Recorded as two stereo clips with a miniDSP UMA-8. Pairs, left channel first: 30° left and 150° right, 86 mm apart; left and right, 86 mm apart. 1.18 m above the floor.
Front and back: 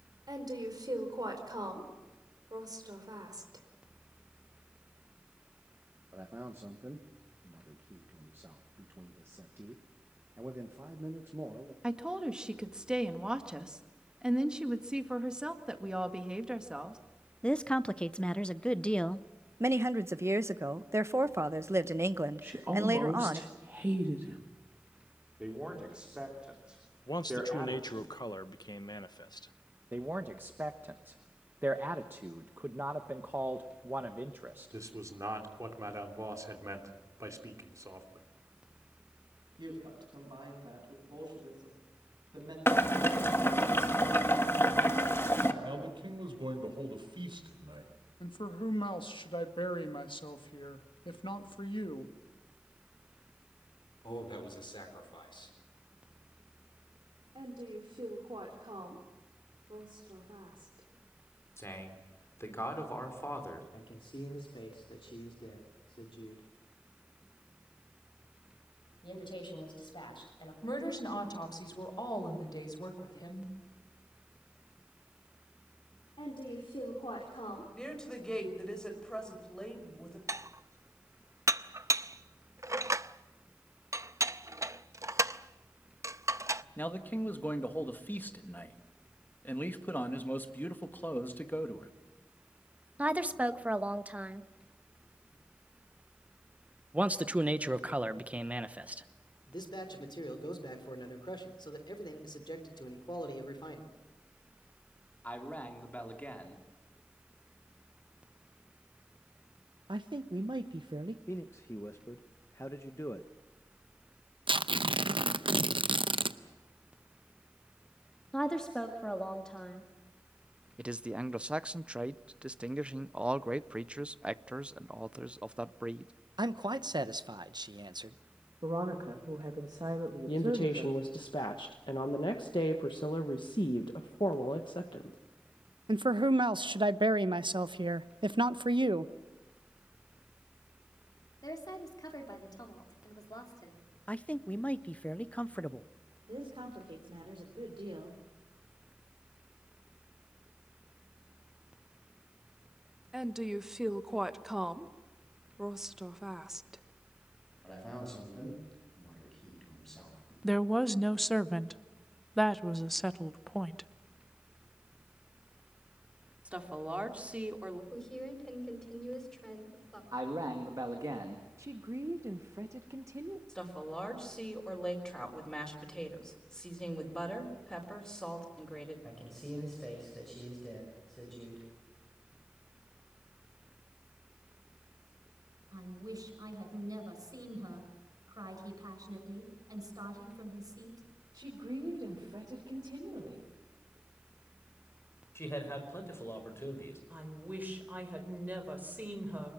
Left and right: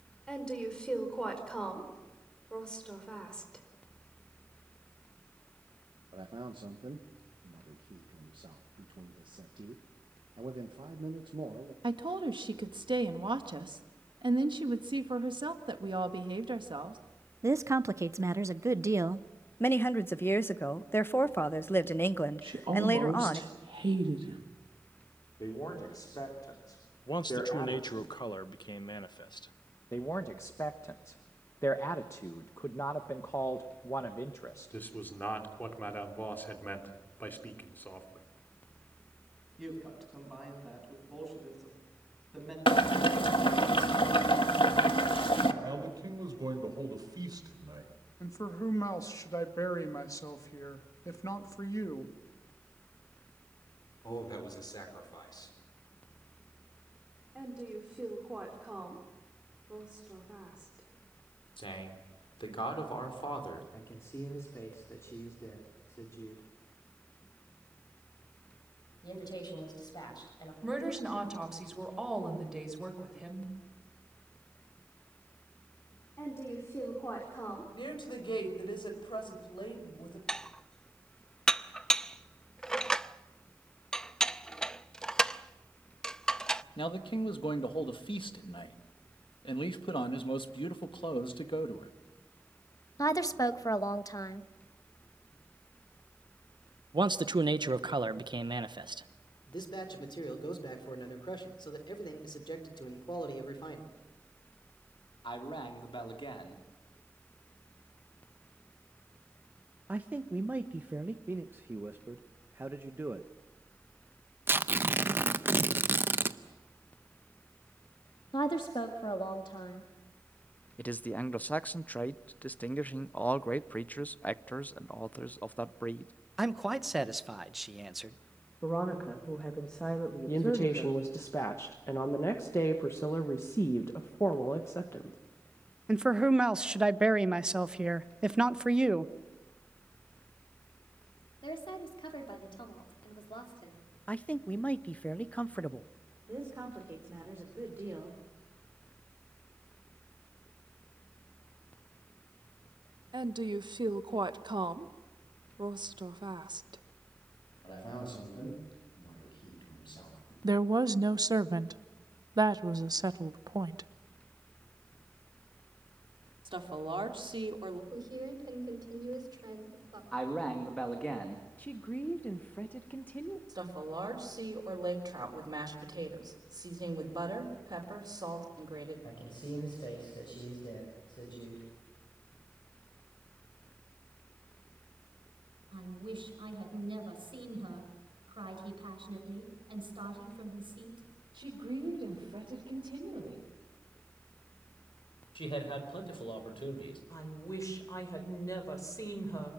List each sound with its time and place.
0.3 s a woman speaking: 170° left, 4.5 m
6.1 s a man speaking: 90° right, 1.5 m
11.8 s a woman speaking: 70° right, 1.9 m
17.4 s a woman speaking: 45° right, 0.5 m
19.6 s a woman speaking: 155° left, 0.9 m
22.4 s a woman speaking: 85° right, 1.6 m
25.4 s a man speaking: 130° left, 3 m
27.1 s a man speaking: 65° left, 0.9 m
29.9 s a man speaking: 145° left, 1.1 m
34.7 s a man speaking: 160° left, 3 m
39.6 s a woman speaking: straight behind, 8.5 m
42.7 s boiling: 95° left, 1.7 m
45.6 s a man speaking: 130° right, 4 m
48.2 s a man speaking: 40° left, 2 m
54.0 s a man speaking: 50° left, 5 m
57.4 s a woman speaking: 170° right, 3 m
61.6 s a man speaking: 90° left, 4.5 m
63.7 s a man speaking: 35° left, 2.5 m
69.0 s a woman speaking: 50° left, 7.5 m
70.6 s a woman speaking: 5° right, 5.5 m
76.2 s a woman speaking: 30° left, 4 m
77.7 s a woman speaking: 110° left, 5 m
80.3 s dishes clattering: 170° left, 0.5 m
86.8 s a man speaking: 100° left, 1.8 m
93.0 s a woman speaking: 135° left, 1.1 m
96.9 s a man speaking: 75° right, 1.0 m
99.5 s a man speaking: 60° left, 3.5 m
105.2 s a man speaking: 105° left, 3.5 m
109.9 s a man speaking: 160° right, 0.9 m
111.3 s a man speaking: 25° right, 0.9 m
114.5 s tearing paper: 155° right, 0.6 m
118.3 s a woman speaking: 110° left, 1.6 m
120.8 s a man speaking: 145° left, 0.6 m
126.4 s a man speaking: 175° right, 0.9 m
128.6 s a woman speaking: 170° left, 1.9 m
130.3 s a woman speaking: 35° left, 1.4 m
135.9 s a man speaking: 170° right, 0.8 m
141.4 s a woman speaking: 70° left, 3.5 m
144.1 s a man speaking: 60° left, 0.6 m
146.3 s a woman speaking: 155° right, 3.5 m
153.1 s a woman speaking: 65° right, 1.2 m
157.6 s a man speaking: 115° left, 9 m
160.4 s a woman speaking: 55° right, 0.8 m
166.4 s a woman speaking: 75° right, 2.5 m
167.9 s a woman speaking: 55° right, 4.5 m
170.1 s a man speaking: 170° left, 2.5 m
171.6 s a woman speaking: 160° left, 1.2 m
173.5 s a woman speaking: 50° right, 4 m
179.0 s a man speaking: 115° left, 5.5 m
185.7 s a woman speaking: 105° right, 7 m
191.3 s a woman speaking: 110° right, 5 m
195.3 s a man speaking: 90° left, 5 m
197.1 s a woman speaking: 140° left, 4.5 m